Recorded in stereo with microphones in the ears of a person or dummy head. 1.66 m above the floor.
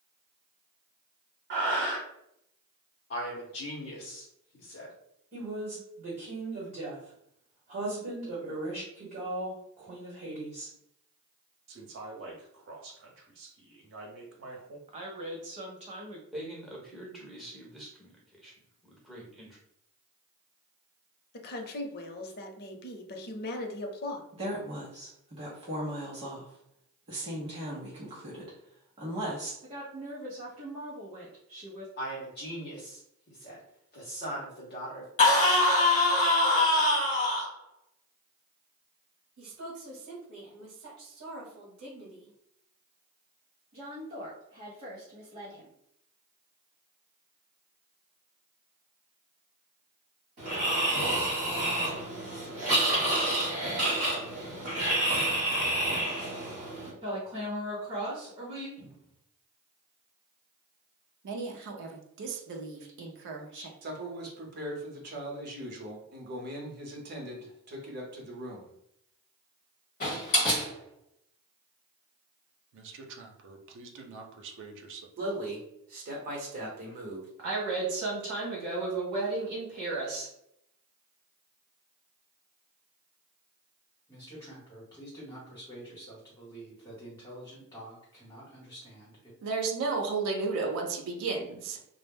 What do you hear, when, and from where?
1.5 s breathing: 45° right (ahead or behind), 1.0 m
3.1 s a man speaking: 50° left (ahead or behind), 0.7 m
5.3 s a woman speaking: 45° right (ahead or behind), 1.1 m
11.7 s a man speaking: 65° right (ahead or behind), 0.9 m
14.9 s a woman speaking: 35° right (ahead or behind), 0.6 m
16.3 s a man speaking: centre (ahead or behind), 0.6 m
21.3 s a woman speaking: 55° left (ahead or behind), 0.6 m
24.3 s a woman speaking: 25° right (ahead or behind), 0.7 m
29.6 s a woman speaking: 30° right (ahead or behind), 0.5 m
32.0 s a man speaking: 45° left (ahead or behind), 0.7 m
35.2 s a scream: 35° left (ahead or behind), 0.7 m
39.4 s a woman speaking: 60° right (ahead or behind), 1.0 m
43.7 s a woman speaking: 25° right (ahead or behind), 0.6 m
50.4 s snoring: 45° right (ahead or behind), 1.2 m
57.0 s a woman speaking: 30° right (ahead or behind), 1.0 m
58.8 s a cupboard door: 40° right (ahead or behind), 1.4 m
61.2 s a woman speaking: 55° right (ahead or behind), 0.6 m
63.8 s a man speaking: 50° right (ahead or behind), 0.8 m
70.0 s a door slam: 35° left (ahead or behind), 1.0 m
72.7 s a man speaking: 70° right (ahead or behind), 0.6 m
75.2 s a man speaking: 40° right (ahead or behind), 1.0 m
77.4 s a woman speaking: 45° right (ahead or behind), 1.3 m
84.1 s a man speaking: 15° left (ahead or behind), 1.1 m
89.4 s a woman speaking: 85° right, 0.6 m